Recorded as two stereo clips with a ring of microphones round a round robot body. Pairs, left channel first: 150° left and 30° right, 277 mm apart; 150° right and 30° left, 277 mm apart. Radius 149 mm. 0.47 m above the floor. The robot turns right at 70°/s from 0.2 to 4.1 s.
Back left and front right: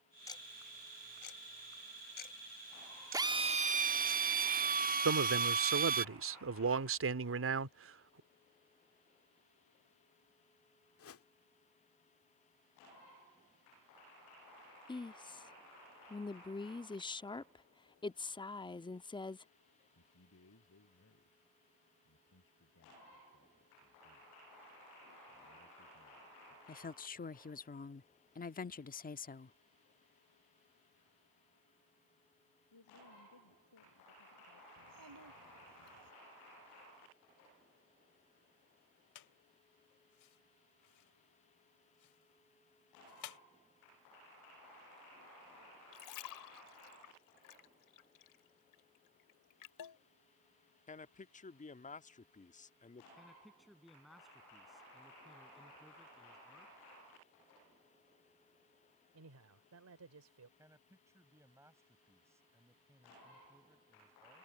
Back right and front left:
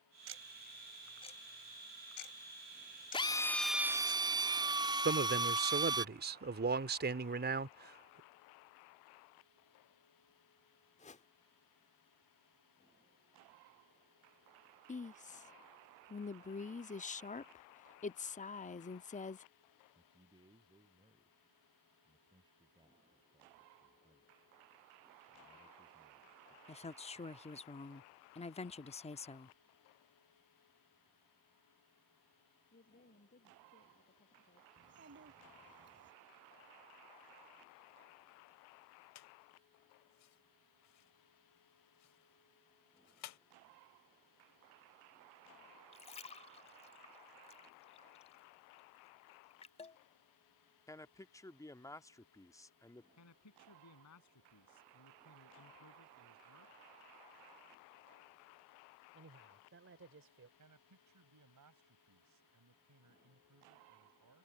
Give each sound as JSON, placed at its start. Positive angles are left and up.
{"t": 0.3, "sound": "ticking", "azimuth_deg": 70}
{"t": 3.1, "sound": "a drill", "azimuth_deg": -95}
{"t": 5.0, "sound": "a man speaking", "azimuth_deg": -15}
{"t": 11.0, "sound": "a whoosh", "azimuth_deg": 150}
{"t": 14.9, "sound": "a woman speaking", "azimuth_deg": -160}
{"t": 19.9, "sound": "a man speaking", "azimuth_deg": 105}
{"t": 26.7, "sound": "a woman speaking", "azimuth_deg": 165}
{"t": 32.7, "sound": "a woman speaking", "azimuth_deg": 150}
{"t": 34.8, "sound": "a child speaking", "azimuth_deg": -20}
{"t": 39.1, "sound": "a squeak", "azimuth_deg": 175}
{"t": 45.9, "sound": "a splash", "azimuth_deg": 140}
{"t": 50.9, "sound": "a man speaking", "azimuth_deg": 145}
{"t": 53.2, "sound": "a man speaking", "azimuth_deg": -120}
{"t": 59.1, "sound": "a man speaking", "azimuth_deg": -10}
{"t": 60.6, "sound": "a man speaking", "azimuth_deg": 50}